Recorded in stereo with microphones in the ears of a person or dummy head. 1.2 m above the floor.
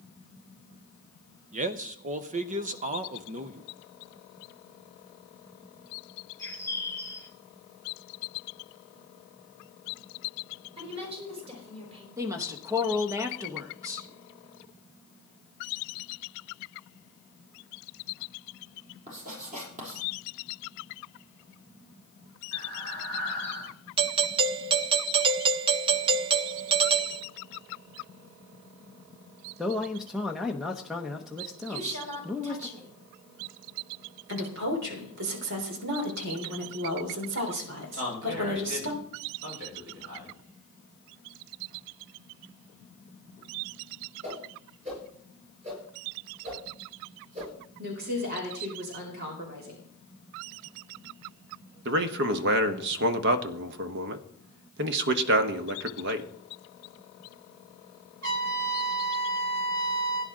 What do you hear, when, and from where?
1.5 s a man speaking: 40° right (ahead or behind), 0.7 m
6.4 s a bird: 20° left (ahead or behind), 1.8 m
10.8 s a woman speaking: 35° right (ahead or behind), 4.5 m
12.2 s a woman speaking: 15° right (ahead or behind), 1.1 m
19.1 s writing: 45° right (ahead or behind), 6 m
22.5 s breathing: 60° right (ahead or behind), 6 m
24.0 s a doorbell: 25° right (ahead or behind), 0.6 m
29.6 s a man speaking: centre (ahead or behind), 0.8 m
31.7 s a woman speaking: 40° right (ahead or behind), 5 m
34.3 s a woman speaking: 75° right (ahead or behind), 3.5 m
37.9 s a man speaking: 75° right (ahead or behind), 7 m
44.2 s a whoosh: 40° right (ahead or behind), 9.5 m
47.8 s a woman speaking: 60° right (ahead or behind), 3 m
51.9 s a man speaking: 65° right (ahead or behind), 1.1 m
58.2 s a trumpet: 80° right, 3.5 m